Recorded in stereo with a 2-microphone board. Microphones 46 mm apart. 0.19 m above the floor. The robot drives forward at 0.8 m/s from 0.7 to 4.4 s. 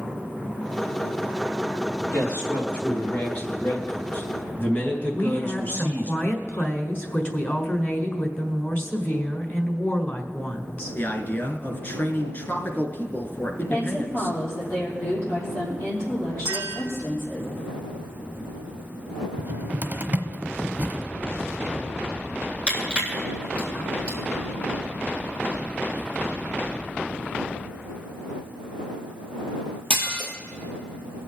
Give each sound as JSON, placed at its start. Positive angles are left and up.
{"t": 2.1, "sound": "a man speaking", "side_deg": 35, "distance_m": 3.5}
{"t": 5.1, "sound": "a woman speaking", "side_deg": 45, "distance_m": 1.6}
{"t": 10.9, "sound": "a man speaking", "side_deg": 50, "distance_m": 2.5}
{"t": 13.7, "sound": "a woman speaking", "side_deg": 60, "distance_m": 5.0}
{"t": 16.4, "sound": "a clink", "side_deg": 65, "distance_m": 5.0}
{"t": 19.4, "sound": "a cupboard door", "side_deg": -40, "distance_m": 0.9}
{"t": 22.7, "sound": "crushing", "side_deg": 30, "distance_m": 4.0}
{"t": 29.9, "sound": "dishes clattering", "side_deg": 40, "distance_m": 2.5}